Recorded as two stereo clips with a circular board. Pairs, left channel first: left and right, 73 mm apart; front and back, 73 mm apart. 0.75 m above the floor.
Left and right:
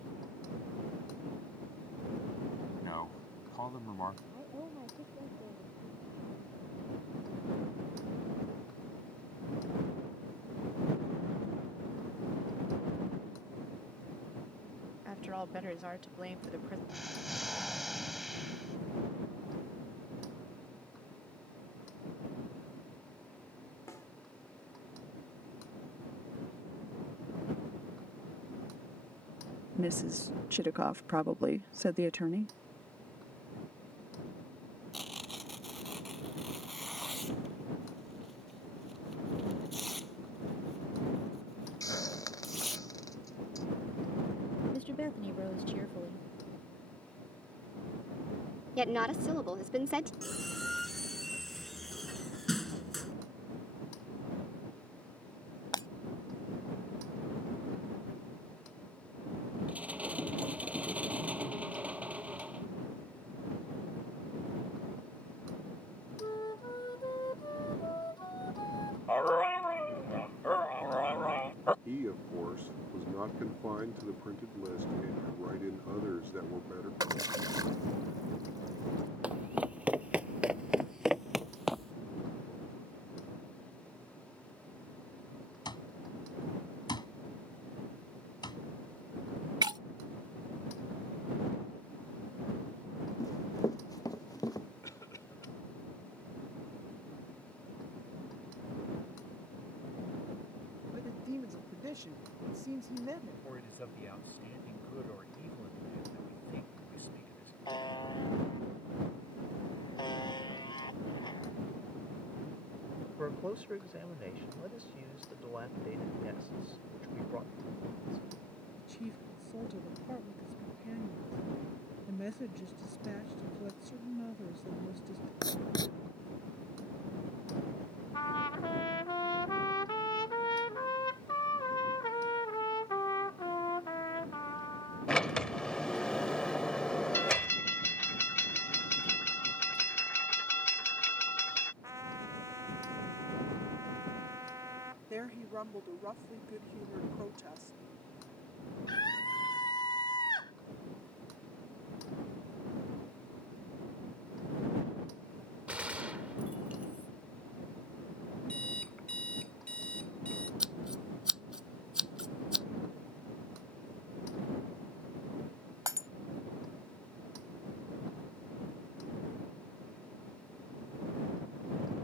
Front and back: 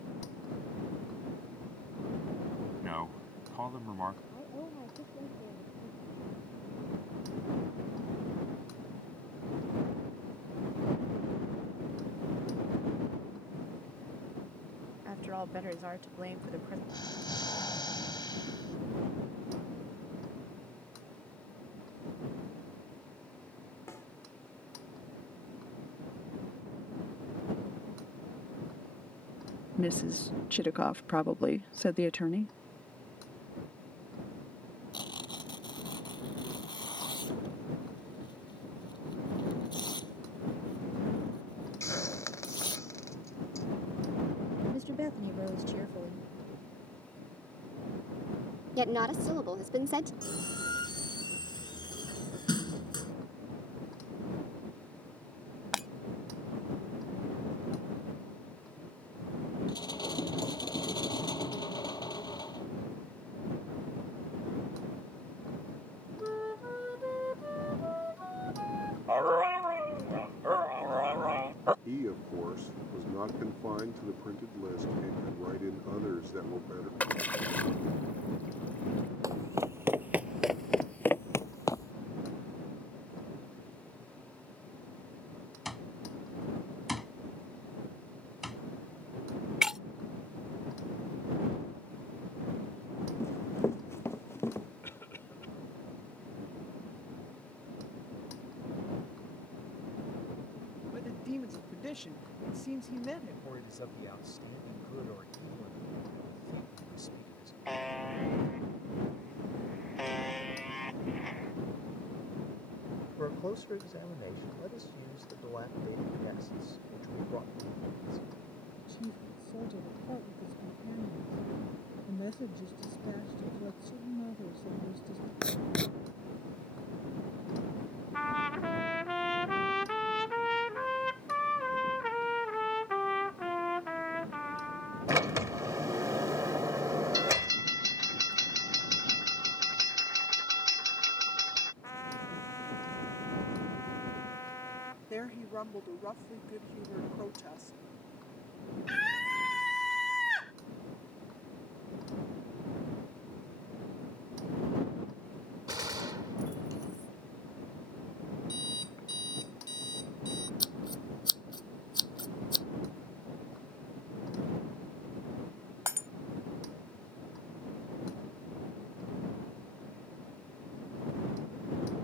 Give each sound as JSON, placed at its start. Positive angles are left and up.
{"t": 2.8, "sound": "a man speaking", "azimuth_deg": 115}
{"t": 4.3, "sound": "a woman speaking", "azimuth_deg": -40}
{"t": 15.1, "sound": "a woman speaking", "azimuth_deg": -160}
{"t": 16.9, "sound": "an explosion", "azimuth_deg": -5}
{"t": 23.9, "sound": "a snare drum", "azimuth_deg": 45}
{"t": 29.8, "sound": "a woman speaking", "azimuth_deg": -55}
{"t": 34.9, "sound": "tearing paper", "azimuth_deg": 0}
{"t": 41.8, "sound": "a hiss", "azimuth_deg": 50}
{"t": 44.7, "sound": "a woman speaking", "azimuth_deg": 155}
{"t": 48.8, "sound": "a woman speaking", "azimuth_deg": -165}
{"t": 50.2, "sound": "a squeak", "azimuth_deg": 5}
{"t": 55.7, "sound": "breaking glass", "azimuth_deg": 95}
{"t": 59.7, "sound": "dishes clattering", "azimuth_deg": -20}
{"t": 66.2, "sound": "a flute", "azimuth_deg": 110}
{"t": 69.1, "sound": "a dog barking", "azimuth_deg": 145}
{"t": 71.8, "sound": "a man speaking", "azimuth_deg": -145}
{"t": 77.0, "sound": "a splash", "azimuth_deg": -65}
{"t": 79.2, "sound": "footsteps", "azimuth_deg": -160}
{"t": 85.7, "sound": "an alarm clock", "azimuth_deg": 95}
{"t": 89.6, "sound": "breaking glass", "azimuth_deg": -95}
{"t": 93.2, "sound": "running footsteps", "azimuth_deg": 55}
{"t": 94.8, "sound": "a cough", "azimuth_deg": 55}
{"t": 100.9, "sound": "a man speaking", "azimuth_deg": -80}
{"t": 103.4, "sound": "a man speaking", "azimuth_deg": 25}
{"t": 107.7, "sound": "a buzzer", "azimuth_deg": 90}
{"t": 113.2, "sound": "a man speaking", "azimuth_deg": -20}
{"t": 118.8, "sound": "a woman speaking", "azimuth_deg": 0}
{"t": 125.4, "sound": "writing", "azimuth_deg": 80}
{"t": 128.1, "sound": "a trumpet", "azimuth_deg": 85}
{"t": 135.1, "sound": "a sliding door", "azimuth_deg": 165}
{"t": 137.1, "sound": "a bell", "azimuth_deg": 150}
{"t": 141.8, "sound": "a trumpet", "azimuth_deg": -45}
{"t": 145.1, "sound": "a woman speaking", "azimuth_deg": -45}
{"t": 148.9, "sound": "a scream", "azimuth_deg": 90}
{"t": 155.7, "sound": "a gunshot", "azimuth_deg": -160}
{"t": 158.5, "sound": "an alarm clock", "azimuth_deg": 15}
{"t": 160.6, "sound": "scissors", "azimuth_deg": -10}
{"t": 165.9, "sound": "breaking glass", "azimuth_deg": -130}